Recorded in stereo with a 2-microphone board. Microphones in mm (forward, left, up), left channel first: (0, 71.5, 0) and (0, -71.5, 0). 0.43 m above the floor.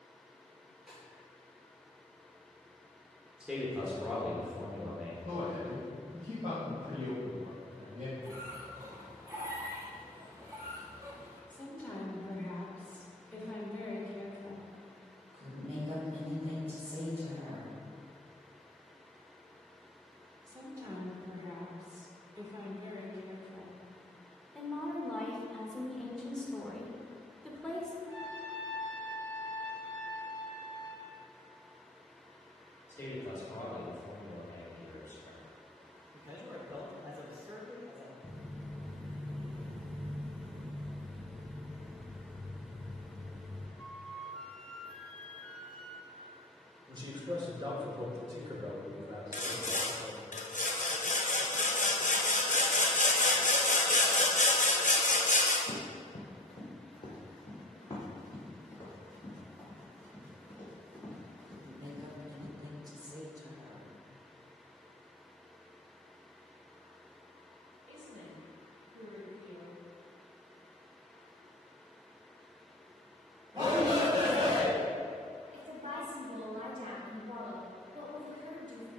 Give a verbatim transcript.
Stated less broadly, the formula may. Oh, yeah. Keep up pretty open. Yeah. Sometime, perhaps, if I'm very careful. Couldn't make up anything to say to her. Sometime, perhaps, if I'm very careful. In modern life, as in the ancient story, the place. Stated thus broadly, the formula may appear as well. Because you are built as absurdly as a. And she expressed a doubtful hope that Tinkerbell would be glad to see her. It's a bicycle, like Jack and Wally, but with a curved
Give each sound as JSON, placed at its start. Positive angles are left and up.
{"t": 0.9, "sound": "a snare drum", "side_deg": 0, "distance_m": 2.5}
{"t": 3.4, "sound": "a man speaking", "side_deg": -5, "distance_m": 1.1}
{"t": 5.2, "sound": "a man speaking", "side_deg": -65, "distance_m": 2.0}
{"t": 8.2, "sound": "a squeak", "side_deg": -25, "distance_m": 1.1}
{"t": 11.5, "sound": "a woman speaking", "side_deg": 15, "distance_m": 1.6}
{"t": 15.3, "sound": "a woman speaking", "side_deg": -50, "distance_m": 2.0}
{"t": 20.5, "sound": "a woman speaking", "side_deg": -25, "distance_m": 1.1}
{"t": 24.6, "sound": "a woman speaking", "side_deg": 5, "distance_m": 1.0}
{"t": 28.1, "sound": "a trumpet", "side_deg": -25, "distance_m": 2.5}
{"t": 32.9, "sound": "a man speaking", "side_deg": 20, "distance_m": 1.7}
{"t": 36.1, "sound": "a man speaking", "side_deg": -20, "distance_m": 0.8}
{"t": 38.2, "sound": "footsteps", "side_deg": -20, "distance_m": 1.1}
{"t": 43.8, "sound": "a flute", "side_deg": 5, "distance_m": 0.9}
{"t": 46.9, "sound": "a man speaking", "side_deg": -35, "distance_m": 1.3}
{"t": 49.3, "sound": "sawing", "side_deg": 70, "distance_m": 1.0}
{"t": 55.7, "sound": "running footsteps", "side_deg": 55, "distance_m": 1.8}
{"t": 61.5, "sound": "a woman speaking", "side_deg": -25, "distance_m": 0.9}
{"t": 67.9, "sound": "a woman speaking", "side_deg": -60, "distance_m": 2.5}
{"t": 73.5, "sound": "a shout", "side_deg": -30, "distance_m": 1.9}
{"t": 75.5, "sound": "a woman speaking", "side_deg": -55, "distance_m": 2.0}